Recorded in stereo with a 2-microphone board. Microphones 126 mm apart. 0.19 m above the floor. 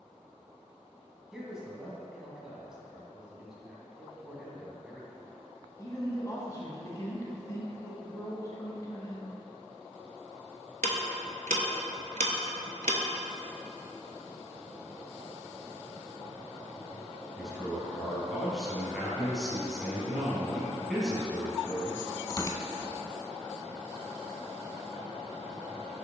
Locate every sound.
1.3 s a man speaking: 5° right (ahead or behind), 1.4 m
5.8 s a man speaking: 30° left (ahead or behind), 1.2 m
10.8 s ticking: 80° right, 0.7 m
17.4 s a man speaking: centre (ahead or behind), 1.3 m
22.3 s tearing paper: 30° left (ahead or behind), 0.5 m